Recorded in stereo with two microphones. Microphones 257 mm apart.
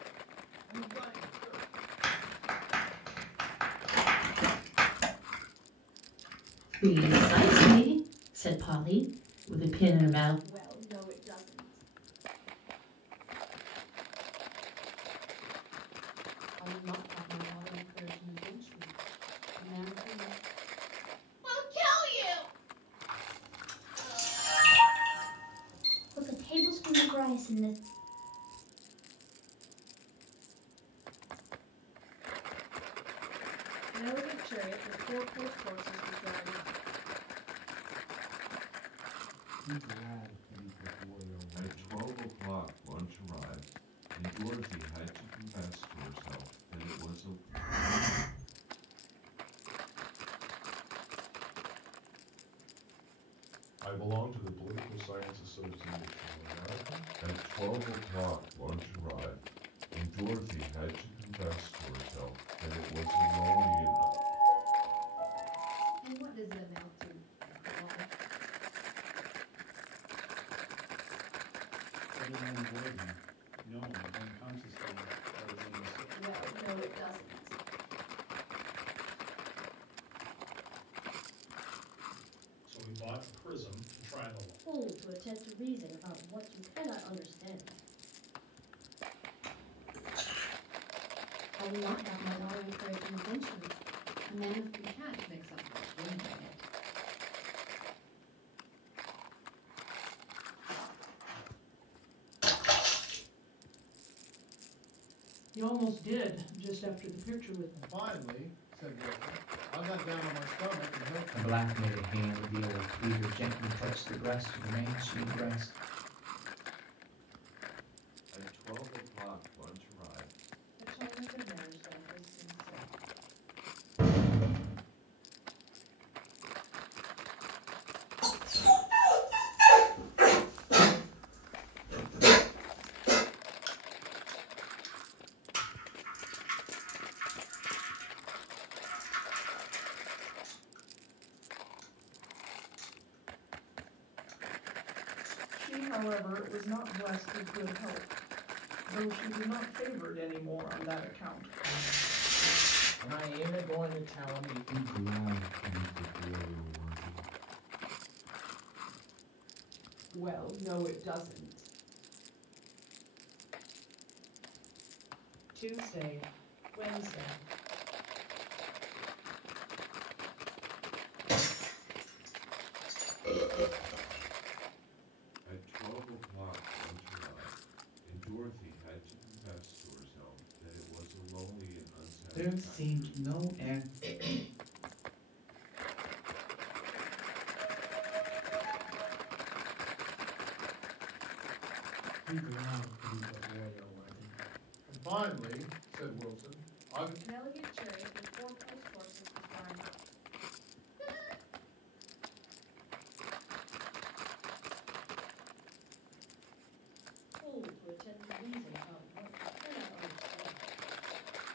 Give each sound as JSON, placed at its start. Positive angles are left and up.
{"t": 0.7, "sound": "a man speaking", "side_deg": -25, "distance_m": 1.0}
{"t": 2.0, "sound": "a clap", "side_deg": 0, "distance_m": 0.8}
{"t": 3.9, "sound": "crumpling", "side_deg": -35, "distance_m": 0.7}
{"t": 6.8, "sound": "a woman speaking", "side_deg": 40, "distance_m": 2.0}
{"t": 10.4, "sound": "a woman speaking", "side_deg": 50, "distance_m": 1.7}
{"t": 16.6, "sound": "a woman speaking", "side_deg": 20, "distance_m": 0.9}
{"t": 21.4, "sound": "a shout", "side_deg": 20, "distance_m": 1.3}
{"t": 23.1, "sound": "a camera shutter", "side_deg": 25, "distance_m": 1.5}
{"t": 26.2, "sound": "a woman speaking", "side_deg": 20, "distance_m": 1.4}
{"t": 27.8, "sound": "a flute", "side_deg": 45, "distance_m": 2.0}
{"t": 33.9, "sound": "a woman speaking", "side_deg": 50, "distance_m": 1.8}
{"t": 39.6, "sound": "a man speaking", "side_deg": 0, "distance_m": 1.6}
{"t": 41.5, "sound": "a man speaking", "side_deg": 15, "distance_m": 1.5}
{"t": 47.5, "sound": "breathing", "side_deg": 30, "distance_m": 1.2}
{"t": 53.8, "sound": "a man speaking", "side_deg": 15, "distance_m": 0.9}
{"t": 57.2, "sound": "a man speaking", "side_deg": -15, "distance_m": 1.7}
{"t": 63.1, "sound": "a piano", "side_deg": 25, "distance_m": 1.1}
{"t": 66.0, "sound": "a woman speaking", "side_deg": 45, "distance_m": 1.5}
{"t": 72.2, "sound": "a man speaking", "side_deg": -5, "distance_m": 1.3}
{"t": 76.1, "sound": "a woman speaking", "side_deg": 30, "distance_m": 1.7}
{"t": 82.7, "sound": "a man speaking", "side_deg": 25, "distance_m": 1.4}
{"t": 84.7, "sound": "a woman speaking", "side_deg": -15, "distance_m": 1.2}
{"t": 89.4, "sound": "cutlery clinking", "side_deg": 20, "distance_m": 0.7}
{"t": 91.6, "sound": "a woman speaking", "side_deg": -30, "distance_m": 1.0}
{"t": 94.8, "sound": "a woman speaking", "side_deg": 0, "distance_m": 0.9}
{"t": 100.6, "sound": "footsteps", "side_deg": 75, "distance_m": 1.1}
{"t": 102.4, "sound": "a splash", "side_deg": 60, "distance_m": 0.5}
{"t": 105.5, "sound": "a woman speaking", "side_deg": 30, "distance_m": 1.8}
{"t": 107.8, "sound": "a man speaking", "side_deg": 15, "distance_m": 1.4}
{"t": 111.3, "sound": "a man speaking", "side_deg": -15, "distance_m": 1.1}
{"t": 118.3, "sound": "a man speaking", "side_deg": -5, "distance_m": 1.0}
{"t": 120.8, "sound": "a woman speaking", "side_deg": 30, "distance_m": 1.1}
{"t": 124.0, "sound": "an explosion", "side_deg": -10, "distance_m": 0.5}
{"t": 128.2, "sound": "a dog barking", "side_deg": 60, "distance_m": 2.0}
{"t": 133.7, "sound": "a crack", "side_deg": 55, "distance_m": 0.5}
{"t": 135.5, "sound": "a rattle", "side_deg": -30, "distance_m": 0.6}
{"t": 140.4, "sound": "a camera shutter", "side_deg": 40, "distance_m": 1.0}
{"t": 145.6, "sound": "a woman speaking", "side_deg": 5, "distance_m": 1.0}
{"t": 151.6, "sound": "dishes clattering", "side_deg": 55, "distance_m": 2.0}
{"t": 153.0, "sound": "a woman speaking", "side_deg": -10, "distance_m": 1.7}
{"t": 154.7, "sound": "a man speaking", "side_deg": 15, "distance_m": 1.0}
{"t": 160.1, "sound": "a woman speaking", "side_deg": -15, "distance_m": 1.0}
{"t": 165.6, "sound": "a woman speaking", "side_deg": 25, "distance_m": 0.9}
{"t": 171.3, "sound": "breaking glass", "side_deg": 40, "distance_m": 1.5}
{"t": 173.2, "sound": "a bird", "side_deg": 80, "distance_m": 1.4}
{"t": 175.4, "sound": "a man speaking", "side_deg": 50, "distance_m": 2.0}
{"t": 182.3, "sound": "a man speaking", "side_deg": 25, "distance_m": 1.0}
{"t": 184.0, "sound": "a cough", "side_deg": 5, "distance_m": 1.3}
{"t": 187.6, "sound": "a violin", "side_deg": 65, "distance_m": 1.9}
{"t": 192.3, "sound": "a man speaking", "side_deg": 40, "distance_m": 1.1}
{"t": 194.9, "sound": "a man speaking", "side_deg": -5, "distance_m": 1.2}
{"t": 197.2, "sound": "a woman speaking", "side_deg": 0, "distance_m": 0.9}
{"t": 201.0, "sound": "singing", "side_deg": 35, "distance_m": 1.5}
{"t": 207.4, "sound": "a woman speaking", "side_deg": 20, "distance_m": 1.2}